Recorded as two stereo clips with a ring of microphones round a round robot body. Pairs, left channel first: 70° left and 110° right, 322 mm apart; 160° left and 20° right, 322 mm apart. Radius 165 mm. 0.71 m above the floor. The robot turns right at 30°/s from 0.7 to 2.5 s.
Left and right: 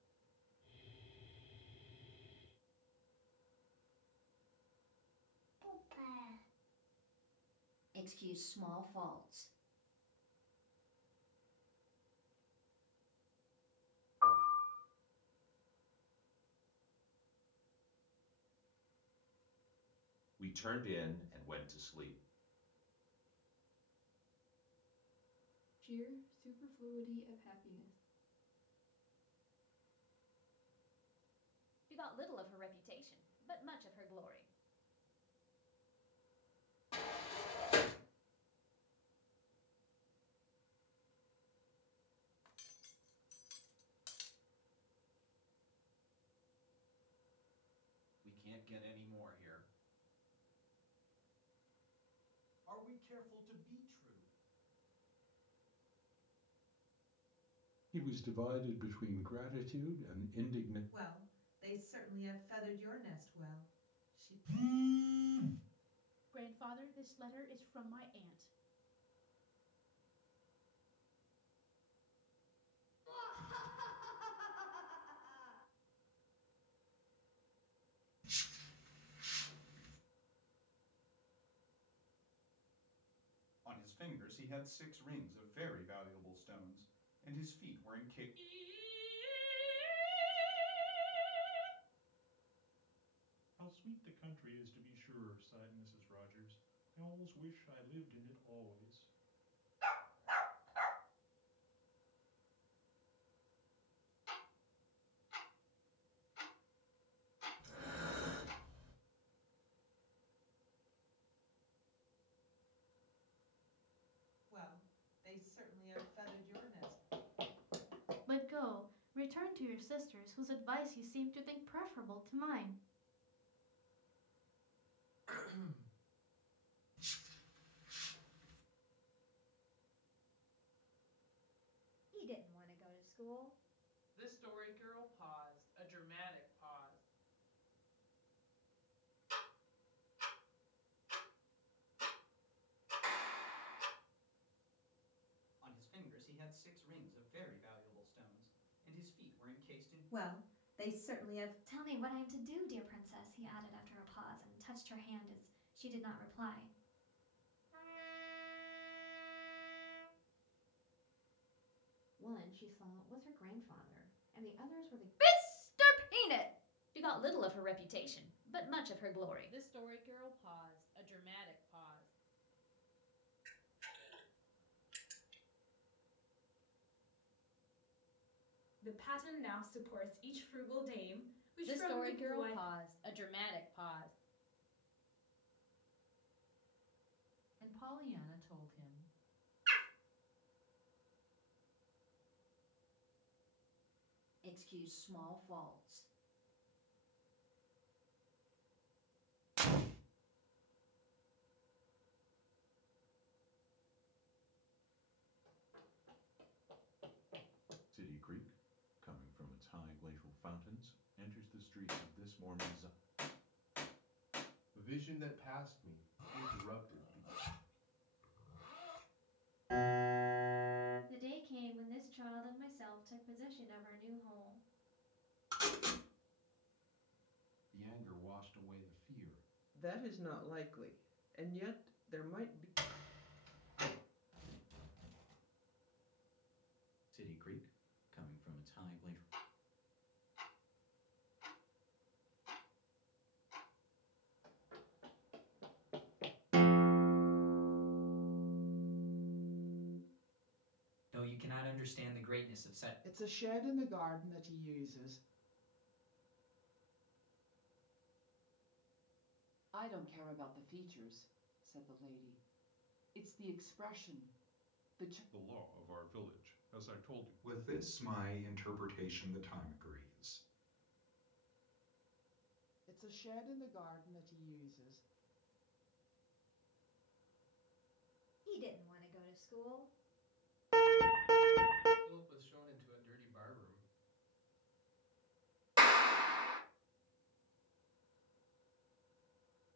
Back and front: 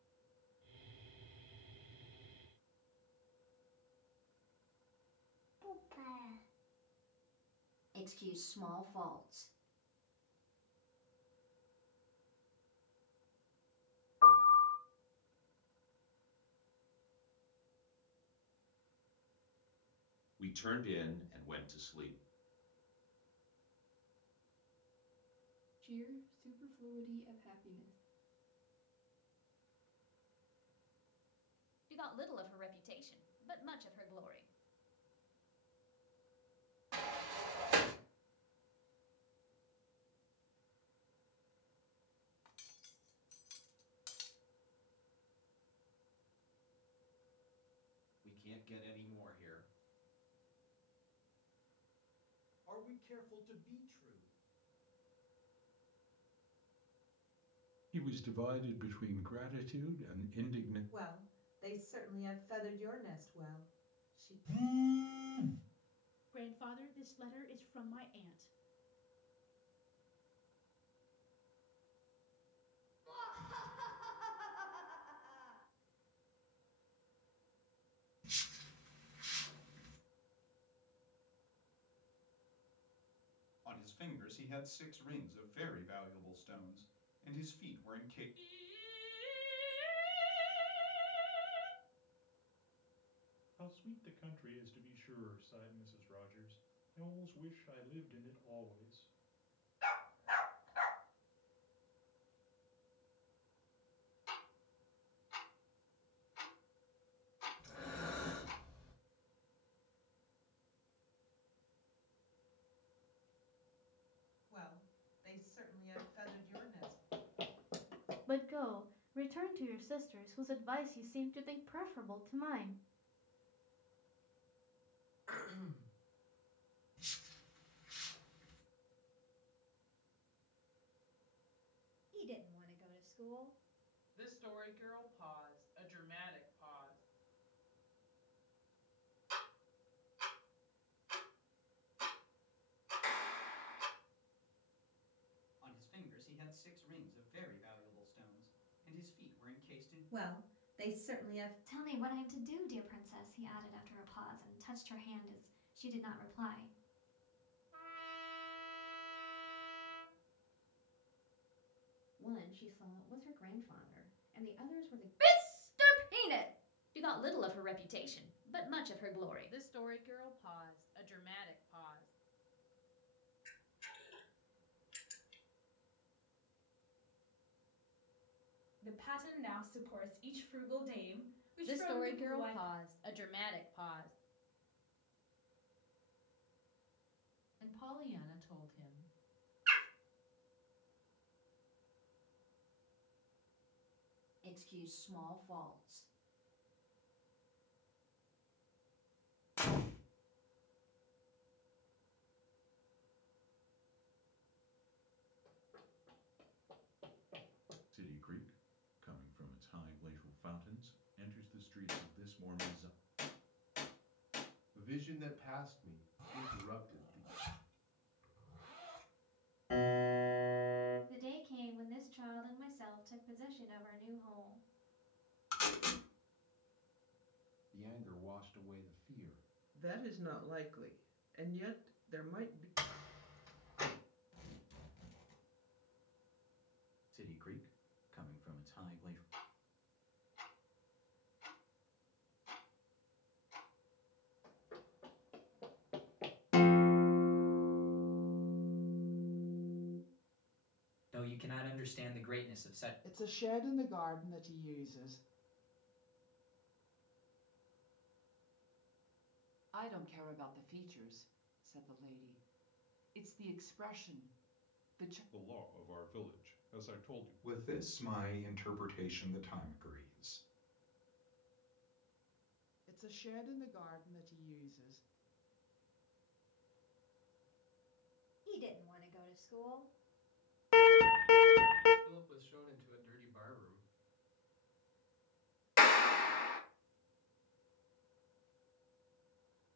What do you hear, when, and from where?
5.6 s a child speaking: 105° right, 0.8 m
7.9 s a woman speaking: 90° right, 1.1 m
14.2 s a piano: 140° right, 1.7 m
20.4 s a man speaking: 145° left, 1.0 m
25.8 s a woman speaking: 30° left, 0.8 m
31.9 s a woman speaking: 150° left, 0.7 m
36.9 s a sliding door: 5° right, 0.7 m
42.5 s cutlery clinking: 115° left, 0.7 m
48.2 s a man speaking: 140° right, 1.1 m
52.7 s a man speaking: 135° right, 2 m
57.9 s a man speaking: 40° right, 0.6 m
60.9 s a woman speaking: 105° right, 1.8 m
64.5 s a phone buzzing: 80° right, 1.9 m
66.3 s a woman speaking: 170° right, 0.7 m
73.1 s laughter: 65° left, 0.9 m
78.2 s a whoosh: 70° right, 1.3 m
83.7 s a man speaking: 165° left, 1.2 m
88.4 s singing: 125° right, 1.9 m
93.6 s a man speaking: 120° right, 1.3 m
99.8 s a dog barking: 140° right, 1.6 m
104.3 s ticking: 125° left, 0.9 m
107.6 s breathing: 115° right, 1.2 m
114.5 s a woman speaking: 125° right, 2 m
116.0 s running footsteps: 90° right, 0.7 m; by 118.2 s 135° right, 2 m
118.3 s a woman speaking: 105° right, 0.7 m
125.3 s throat clearing: 105° right, 2 m
127.0 s a whoosh: 110° right, 2.0 m
132.1 s a woman speaking: 40° right, 0.6 m
134.2 s a woman speaking: 85° right, 1.7 m
139.3 s ticking: 45° right, 1.1 m
143.0 s a clap: 130° right, 1.8 m
145.6 s a man speaking: 125° right, 2.5 m
150.1 s a woman speaking: 10° right, 0.8 m
151.7 s a woman speaking: 165° right, 1.3 m
157.7 s a trumpet: 90° right, 1.9 m
162.2 s a woman speaking: 135° left, 0.8 m
165.2 s a shout: 25° left, 0.7 m
166.9 s a woman speaking: 110° left, 0.7 m
169.5 s a woman speaking: 175° right, 0.6 m
173.4 s a camera shutter: 130° right, 1.4 m
178.8 s a woman speaking: 30° left, 1.2 m
181.7 s a woman speaking: 110° left, 0.5 m
187.6 s a woman speaking: 165° left, 1.2 m
189.7 s a bird: 60° right, 0.5 m
194.4 s a woman speaking: 65° right, 1.1 m
199.6 s a gunshot: 120° right, 0.5 m
205.4 s running footsteps: 130° right, 1.6 m; by 207.8 s 85° right, 1.8 m
207.9 s a man speaking: 40° right, 0.5 m
211.9 s a gunshot: 145° left, 0.6 m
214.8 s a man speaking: 45° right, 1.3 m
216.2 s a zipper: 5° left, 0.9 m
219.7 s a piano: 130° right, 1.5 m
221.1 s a woman speaking: 55° right, 1.2 m
225.5 s tape being pulled: 175° left, 1.1 m
227.7 s a man speaking: 100° right, 1.0 m
229.8 s a woman speaking: 20° right, 0.5 m
232.8 s a door slam: 105° right, 1.8 m
234.3 s tearing paper: 130° right, 2 m
237.1 s a man speaking: 85° left, 0.8 m
239.3 s ticking: 95° left, 0.8 m
244.4 s running footsteps: 115° right, 2 m; by 246.3 s 65° left, 0.8 m
246.5 s a guitar: 165° right, 0.6 m
251.1 s a man speaking: 115° right, 1.7 m
253.0 s a woman speaking: 140° right, 0.8 m
259.7 s a woman speaking: 40° right, 0.7 m
265.3 s a man speaking: 140° right, 0.6 m
267.4 s a man speaking: 140° right, 1.5 m
272.9 s a woman speaking: 135° left, 0.5 m
278.5 s a woman speaking: 120° left, 0.7 m
280.7 s an alarm: 170° left, 0.7 m
282.1 s a man speaking: 80° right, 1.7 m
285.8 s a clap: 175° right, 0.9 m